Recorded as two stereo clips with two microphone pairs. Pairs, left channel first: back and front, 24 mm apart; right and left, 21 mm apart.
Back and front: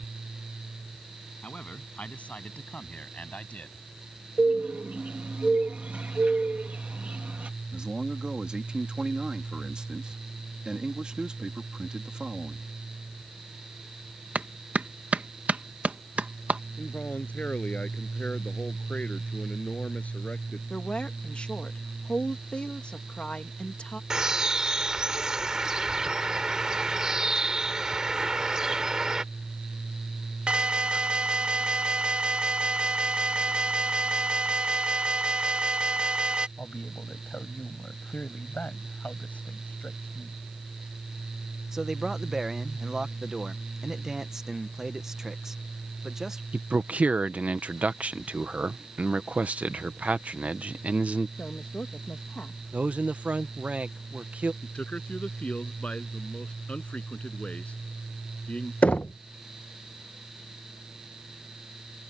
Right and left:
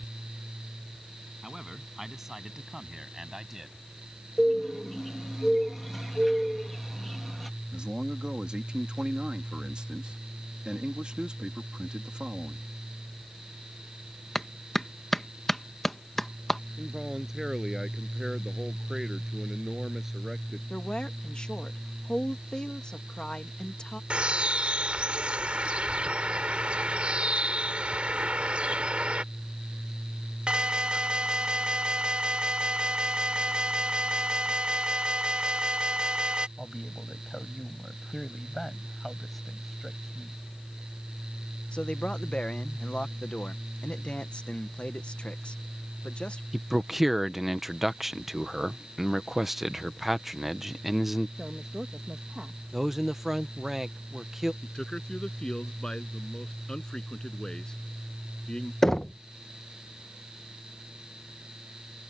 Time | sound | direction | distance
1.4 | a man speaking | 160° left | ?
4.4 | a bird | 5° right | ?
7.7 | a man speaking | 50° left | ?
14.3 | a clap | 15° right | ?
16.8 | a man speaking | 155° left | ?
20.7 | a woman speaking | 140° right | ?
24.1 | a bird | 65° left | ?
30.5 | an alarm | 50° left | ?
36.6 | a man speaking | 175° right | ?
41.7 | a man speaking | 75° right | ?
46.5 | a man speaking | 10° left | ?
51.4 | a woman speaking | 150° left | ?
52.7 | a man speaking | 15° left | ?
54.6 | a man speaking | 145° right | ?
58.8 | knocking | 160° right | ?